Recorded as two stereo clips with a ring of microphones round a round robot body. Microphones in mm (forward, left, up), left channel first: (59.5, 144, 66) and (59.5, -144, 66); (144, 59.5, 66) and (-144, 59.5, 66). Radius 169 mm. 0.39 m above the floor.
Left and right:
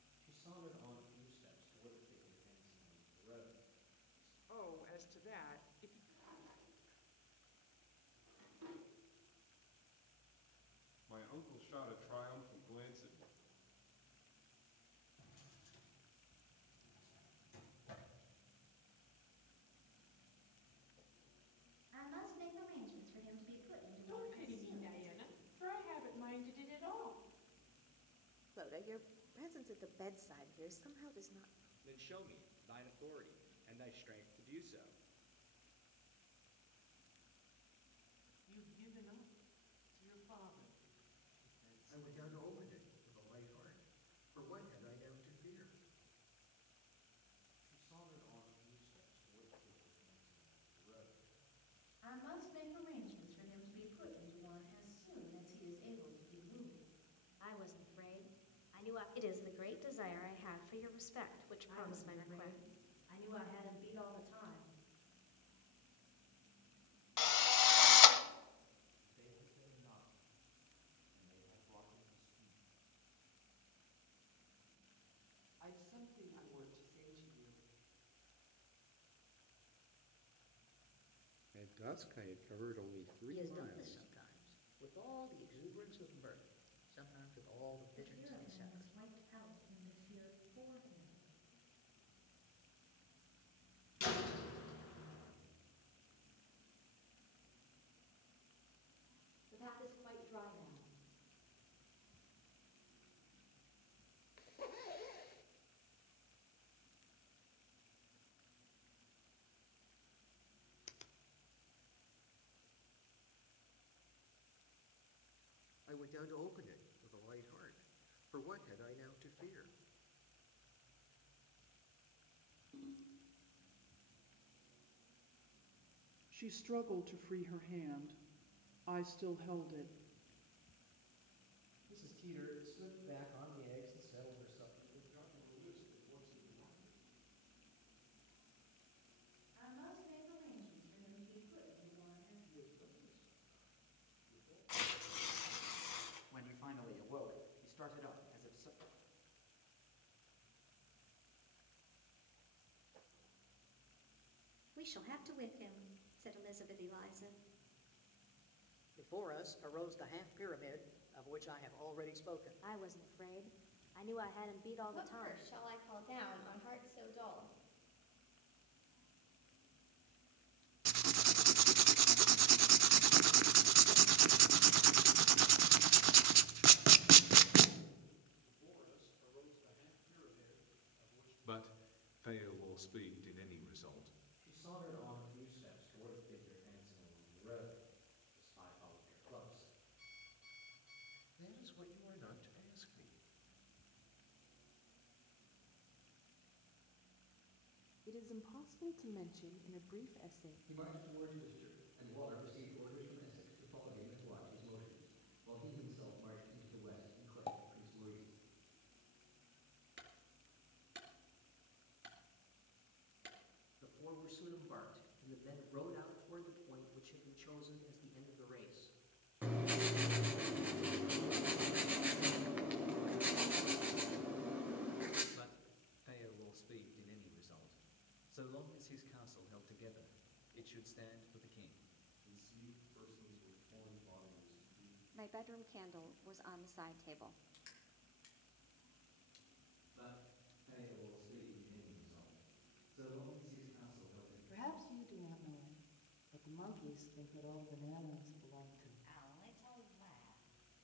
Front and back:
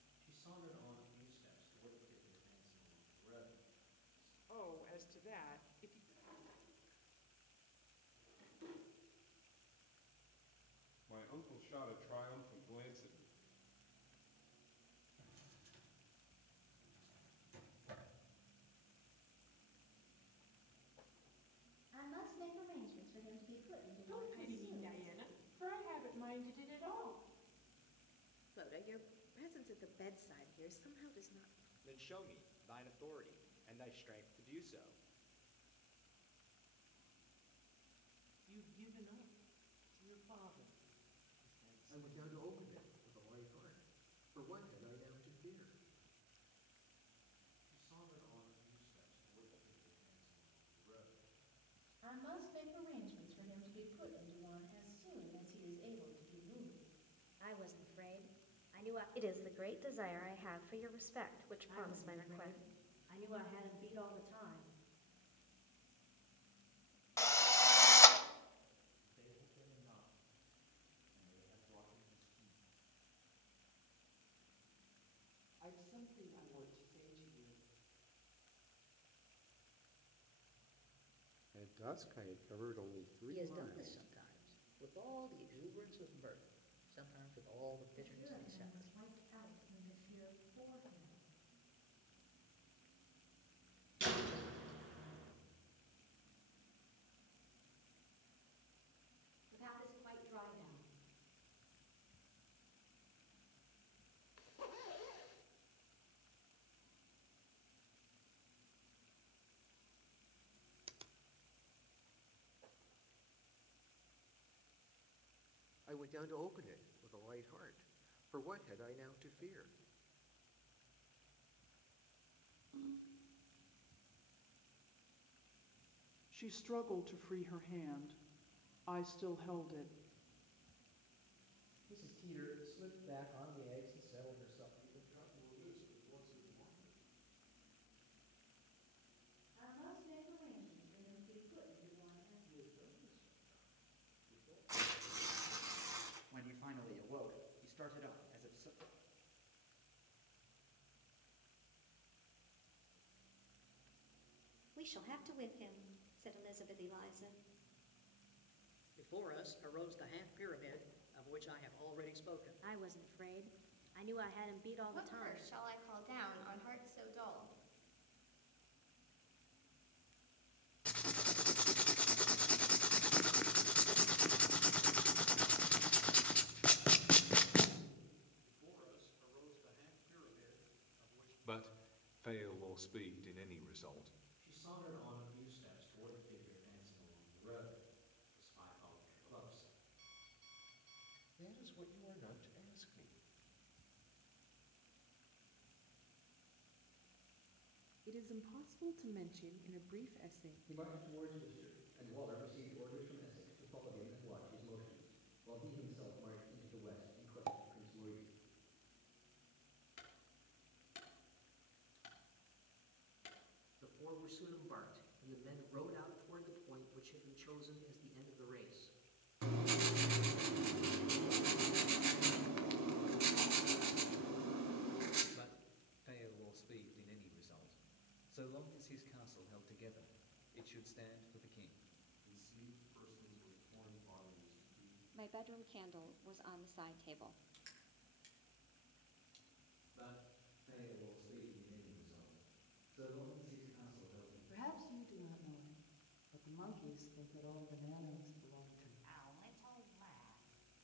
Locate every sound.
0.2 s a man speaking: 160° right, 2.5 m; by 4.4 s 170° right, 4.5 m
4.5 s a woman speaking: 50° left, 1.4 m
6.1 s a drawer: 125° right, 9 m
11.1 s a man speaking: 60° left, 2 m
15.2 s a drawer: 140° left, 5.5 m
21.9 s a woman speaking: 100° right, 7 m
24.1 s a woman speaking: 105° left, 3.5 m
28.6 s a woman speaking: 15° right, 1.1 m
31.8 s a man speaking: 90° right, 1.2 m
38.5 s a woman speaking: 115° left, 3.5 m
41.9 s a man speaking: 110° left, 6.5 m
47.6 s a man speaking: 175° left, 4 m
52.0 s a woman speaking: 115° left, 7 m
57.4 s a woman speaking: 125° left, 1.9 m
59.1 s a woman speaking: 95° left, 1.8 m
61.7 s a woman speaking: 115° left, 5.5 m
67.2 s a drill: 80° left, 1.3 m
69.0 s a man speaking: 115° right, 3 m
75.6 s a woman speaking: 110° right, 5 m
81.5 s a man speaking: 110° right, 0.9 m
83.3 s a man speaking: 125° left, 1.9 m
88.0 s a woman speaking: 140° right, 7 m
94.0 s a door slam: 130° left, 4.5 m
99.5 s a woman speaking: 170° left, 8.5 m
104.4 s a zipper: 35° left, 1.1 m
110.9 s a finger snap: 130° left, 0.7 m
115.9 s a man speaking: 95° left, 1.1 m
122.7 s a ringtone: 160° right, 7.5 m
126.3 s a woman speaking: 85° right, 0.9 m
131.9 s a man speaking: 105° right, 2.5 m
134.8 s a man speaking: 135° right, 8.5 m
139.6 s a woman speaking: 110° right, 9.5 m
142.4 s a man speaking: 120° left, 5.5 m
144.7 s tearing paper: 100° left, 2 m
146.3 s a man speaking: 125° left, 3.5 m
148.8 s a microwave: 95° left, 4.5 m
154.8 s a woman speaking: 130° right, 1.5 m
159.0 s a man speaking: 15° left, 1.4 m
162.6 s a woman speaking: 160° left, 1.0 m
164.9 s a woman speaking: 165° left, 2.5 m
170.8 s writing: 85° right, 0.6 m
178.4 s a man speaking: 150° left, 6 m
181.4 s a man speaking: 85° left, 1.6 m
184.4 s a man speaking: 175° right, 7 m
190.0 s an alarm clock: 175° right, 8.5 m
191.4 s a man speaking: 60° left, 2.5 m
198.1 s a woman speaking: 160° left, 0.8 m
200.7 s a man speaking: 95° right, 5 m
207.5 s a pop: 160° left, 1.0 m
210.0 s a clunk: 35° right, 3 m
213.8 s a man speaking: 140° left, 4.5 m
219.4 s writing: 175° right, 1.7 m
225.3 s a man speaking: 50° left, 1.9 m
232.2 s a man speaking: 150° right, 6 m
235.1 s a woman speaking: 145° right, 0.8 m
237.5 s crushing: 130° left, 4 m
239.9 s a man speaking: 135° right, 8 m
244.5 s a woman speaking: 40° left, 4 m
249.0 s a man speaking: 155° left, 3 m